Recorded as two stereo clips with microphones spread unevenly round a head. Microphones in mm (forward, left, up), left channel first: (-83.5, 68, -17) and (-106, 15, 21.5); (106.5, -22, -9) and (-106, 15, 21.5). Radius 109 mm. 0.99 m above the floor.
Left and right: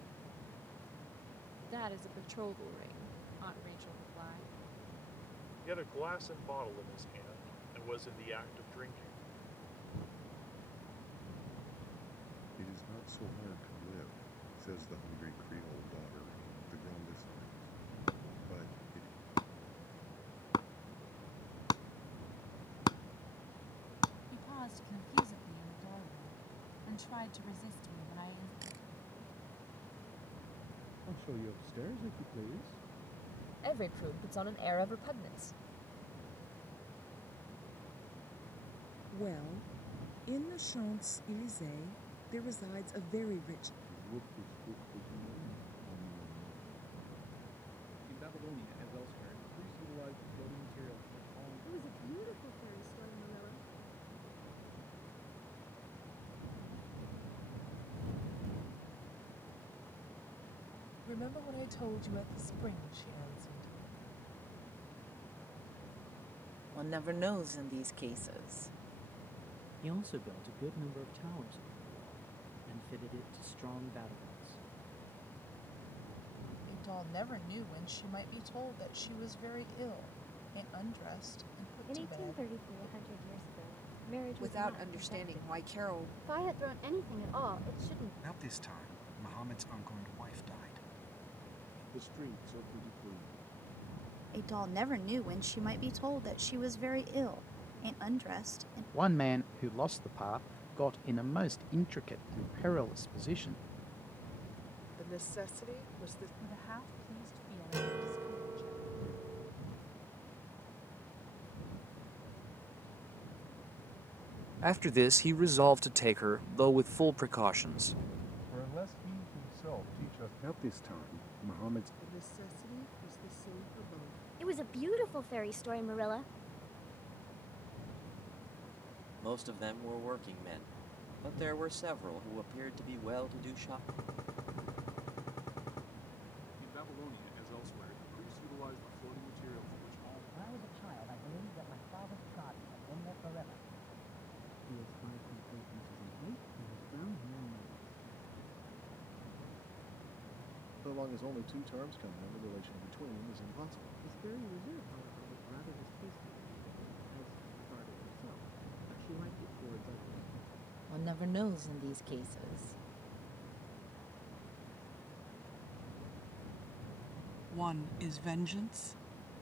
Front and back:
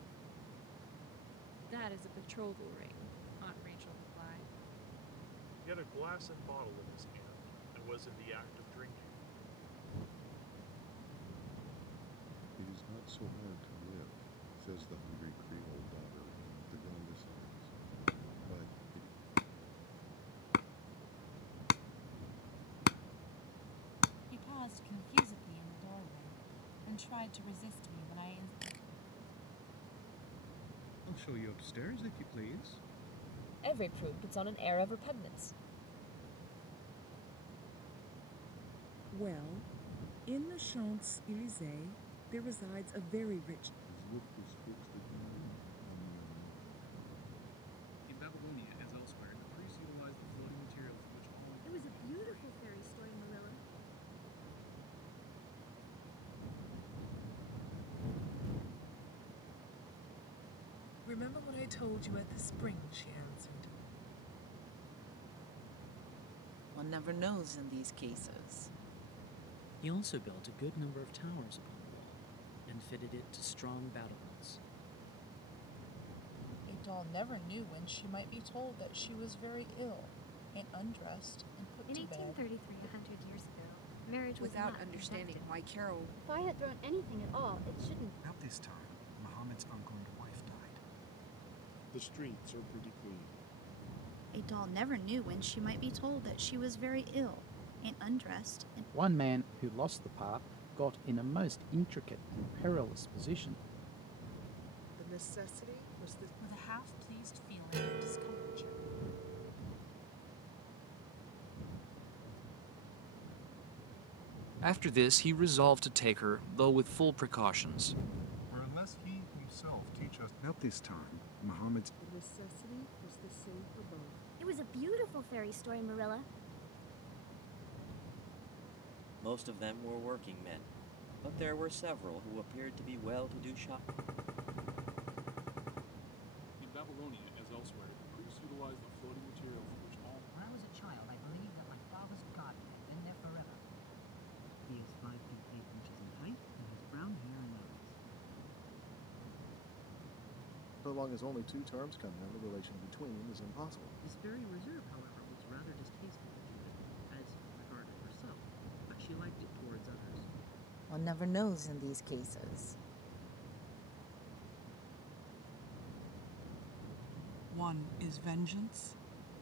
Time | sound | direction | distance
1.7 | a woman speaking | 145° right | ?
5.6 | a man speaking | 135° left | ?
12.6 | a man speaking | 100° left | ?
18.1 | chopping | 40° left | ?
24.3 | a woman speaking | 55° left | ?
28.6 | a camera shutter | 100° right | ?
31.1 | a man speaking | 50° right | ?
33.6 | a woman speaking | 55° left | ?
39.1 | a woman speaking | 90° left | ?
43.9 | a man speaking | 40° right | ?
48.1 | a man speaking | 35° right | ?
51.6 | a woman speaking | 40° left | ?
61.1 | a woman speaking | 30° left | ?
66.7 | a woman speaking | 170° right | ?
69.8 | a man speaking | 15° right | ?
76.7 | a woman speaking | 60° left | ?
81.9 | a woman speaking | 10° right | ?
84.4 | a woman speaking | 145° right | ?
86.2 | a woman speaking | 130° right | ?
88.2 | a man speaking | 145° left | ?
91.9 | a man speaking | 45° right | ?
94.3 | a woman speaking | 155° right | ?
98.9 | a man speaking | 105° left | ?
105.0 | a woman speaking | 130° left | ?
106.4 | a woman speaking | 15° right | ?
107.7 | a guitar | 140° right | ?
114.6 | a man speaking | 170° right | ?
118.5 | a man speaking | 10° right | ?
120.4 | a man speaking | 25° right | ?
122.0 | a woman speaking | 55° left | ?
124.4 | a woman speaking | 130° left | ?
129.2 | a man speaking | 130° right | ?
133.9 | a gunshot | 70° left | ?
136.6 | a man speaking | 55° left | ?
140.3 | a man speaking | 30° right | ?
144.7 | a man speaking | 10° left | ?
150.8 | a man speaking | 80° right | ?
154.0 | a woman speaking | 50° right | ?
160.9 | a woman speaking | 80° right | ?
167.5 | a woman speaking | 170° left | ?